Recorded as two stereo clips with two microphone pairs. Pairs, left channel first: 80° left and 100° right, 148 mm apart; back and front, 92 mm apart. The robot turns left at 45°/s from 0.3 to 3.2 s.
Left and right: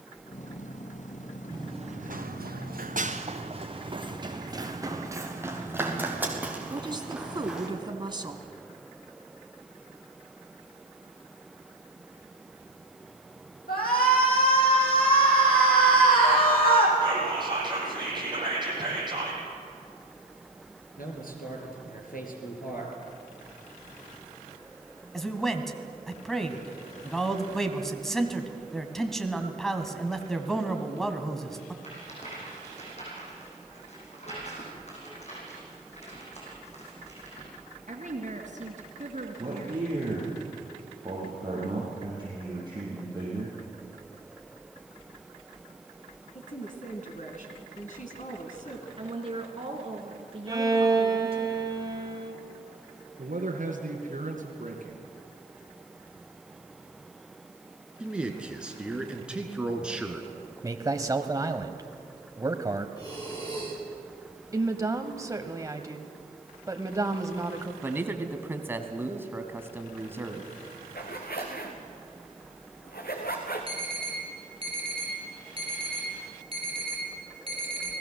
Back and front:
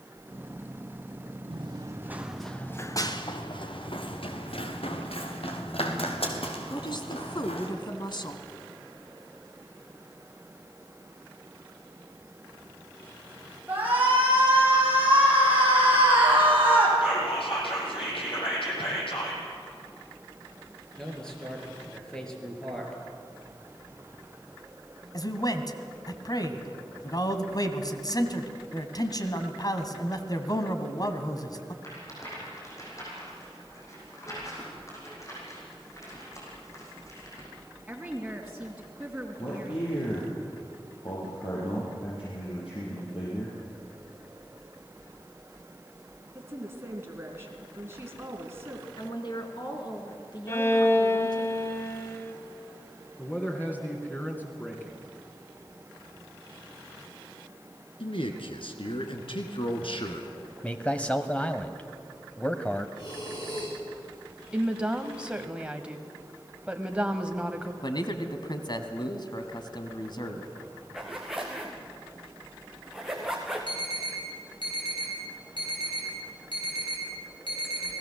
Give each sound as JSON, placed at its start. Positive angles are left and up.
{"t": 1.5, "sound": "running footsteps", "azimuth_deg": -30, "distance_m": 2.5}
{"t": 6.7, "sound": "a woman speaking", "azimuth_deg": -155, "distance_m": 2.0}
{"t": 13.7, "sound": "a shout", "azimuth_deg": 75, "distance_m": 10.0}
{"t": 17.0, "sound": "whispering", "azimuth_deg": -155, "distance_m": 7.5}
{"t": 21.0, "sound": "a man speaking", "azimuth_deg": 100, "distance_m": 5.0}
{"t": 25.1, "sound": "a man speaking", "azimuth_deg": 170, "distance_m": 2.0}
{"t": 31.8, "sound": "a rattle", "azimuth_deg": 125, "distance_m": 7.5}
{"t": 37.9, "sound": "a woman speaking", "azimuth_deg": -85, "distance_m": 2.5}
{"t": 39.4, "sound": "a man speaking", "azimuth_deg": -160, "distance_m": 6.5}
{"t": 46.4, "sound": "a woman speaking", "azimuth_deg": 60, "distance_m": 2.5}
{"t": 49.0, "sound": "a woman speaking", "azimuth_deg": -145, "distance_m": 3.0}
{"t": 50.5, "sound": "a violin", "azimuth_deg": -140, "distance_m": 1.9}
{"t": 53.2, "sound": "a man speaking", "azimuth_deg": -110, "distance_m": 2.5}
{"t": 58.0, "sound": "a man speaking", "azimuth_deg": 180, "distance_m": 3.0}
{"t": 60.6, "sound": "a man speaking", "azimuth_deg": -125, "distance_m": 1.1}
{"t": 63.0, "sound": "breathing", "azimuth_deg": 150, "distance_m": 7.0}
{"t": 64.5, "sound": "a woman speaking", "azimuth_deg": -65, "distance_m": 1.2}
{"t": 67.8, "sound": "a man speaking", "azimuth_deg": -170, "distance_m": 1.5}
{"t": 71.0, "sound": "a zipper", "azimuth_deg": 90, "distance_m": 3.5}
{"t": 73.7, "sound": "an alarm", "azimuth_deg": -150, "distance_m": 6.0}